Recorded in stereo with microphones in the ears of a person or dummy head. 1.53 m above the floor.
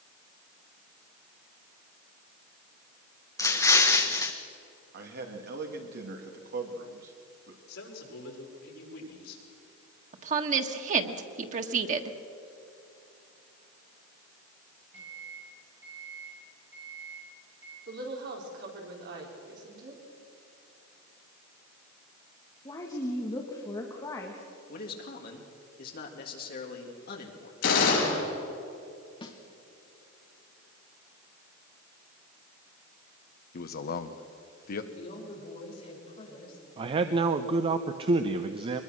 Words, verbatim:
I had an elegant dinner at the club rooms. With sensible little piggy wiggies. Upon this hint, he proceeded. The little house covered with ivy, isn't it? Why do you look for a Christ? What is common is not necessarily unimportant. He was alone. The, the older boys had brothers. I had now a good opportunity of examining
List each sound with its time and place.
3.4 s an explosion: 20° left (ahead or behind), 1.5 m
4.9 s a man speaking: 55° right (ahead or behind), 2.5 m
7.7 s a man speaking: 85° left, 6 m
10.1 s a woman speaking: 50° right (ahead or behind), 1.5 m
14.9 s a microwave: 70° right (ahead or behind), 6 m
17.9 s a woman speaking: 60° right (ahead or behind), 4.5 m
22.6 s a woman speaking: 25° left (ahead or behind), 1.7 m
24.7 s a man speaking: 55° left (ahead or behind), 3 m
27.6 s a gunshot: 75° left (ahead or behind), 6 m
29.2 s a snare drum: 30° left (ahead or behind), 1.7 m
33.5 s a man speaking: 55° left (ahead or behind), 1.3 m
34.9 s a woman speaking: 40° left (ahead or behind), 5.5 m
36.8 s a man speaking: 25° right (ahead or behind), 0.7 m